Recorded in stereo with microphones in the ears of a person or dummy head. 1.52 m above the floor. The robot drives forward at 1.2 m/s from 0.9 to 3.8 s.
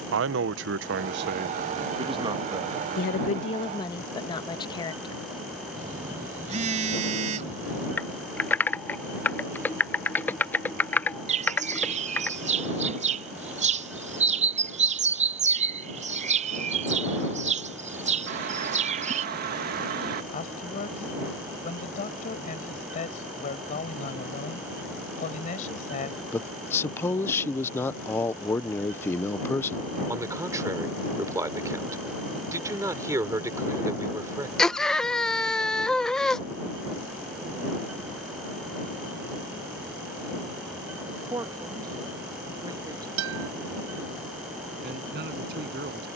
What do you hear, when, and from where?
0.1 s a man speaking: 75° right (ahead or behind); by 2.8 s 20° right (ahead or behind)
3.0 s a woman speaking: 50° left (ahead or behind); by 5.2 s 25° left (ahead or behind)
5.8 s a phone buzzing: 45° right (ahead or behind)
8.0 s typing on a keyboard: 10° left (ahead or behind)
11.3 s a bird: 35° right (ahead or behind)
18.3 s boiling: 55° right (ahead or behind)
20.3 s a man speaking: 40° left (ahead or behind)
26.3 s a man speaking: 10° left (ahead or behind)
30.1 s a man speaking: 20° right (ahead or behind)
34.6 s a scream: centre (ahead or behind)
41.2 s a man speaking: 20° right (ahead or behind)
43.2 s a guitar: 85° right
44.8 s a man speaking: 60° right (ahead or behind)